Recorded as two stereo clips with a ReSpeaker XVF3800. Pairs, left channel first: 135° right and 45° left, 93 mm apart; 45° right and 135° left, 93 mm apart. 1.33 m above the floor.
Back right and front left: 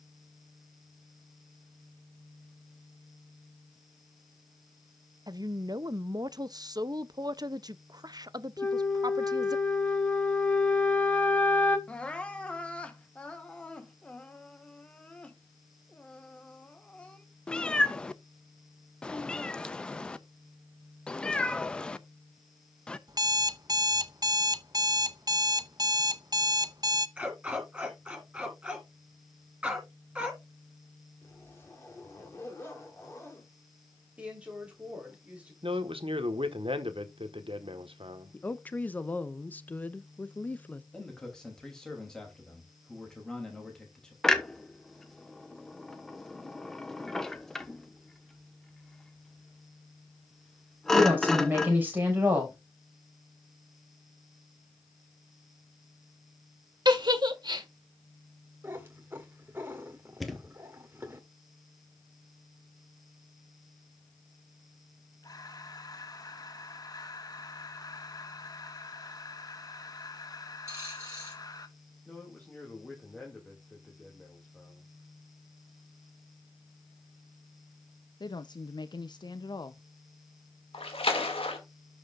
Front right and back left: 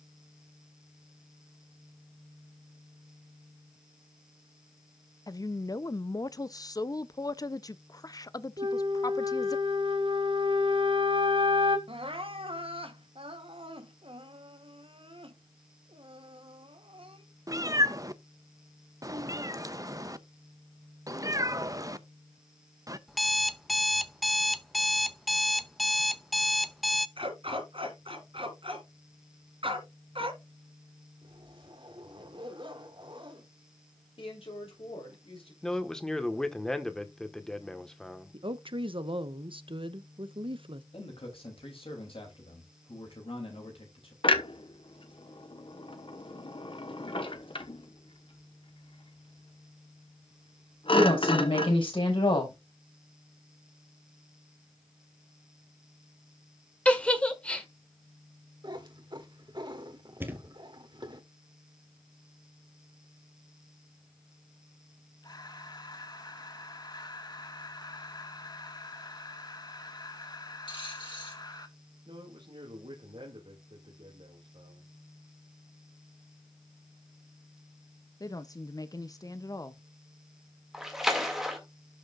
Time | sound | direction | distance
5.3 | a woman speaking | straight ahead | 0.5 m
8.6 | a flute | 150° left | 1.3 m
11.9 | crying | 145° left | 1.0 m
17.5 | a cat meowing | 150° left | 0.6 m
23.1 | an alarm clock | 45° left | 0.6 m
27.2 | a dog barking | 120° left | 4.5 m
31.2 | a zipper | 160° left | 3 m
34.2 | a woman speaking | 30° right | 3.5 m
35.6 | a man speaking | 40° left | 1.3 m
38.3 | a woman speaking | 155° left | 0.7 m
40.9 | a man speaking | 55° right | 3 m
44.2 | a clunk | 50° right | 1.1 m
50.9 | a woman speaking | 25° right | 6 m
56.9 | a giggle | 30° left | 1.4 m
58.6 | a cat meowing | 110° left | 1.7 m
60.2 | a thud | 135° left | 1.4 m
65.2 | breathing | 90° right | 1.2 m
70.7 | a dropped coin | 15° right | 5.5 m
72.0 | a man speaking | 145° left | 2 m
78.2 | a woman speaking | 95° right | 0.6 m
80.7 | a splash | 140° right | 2 m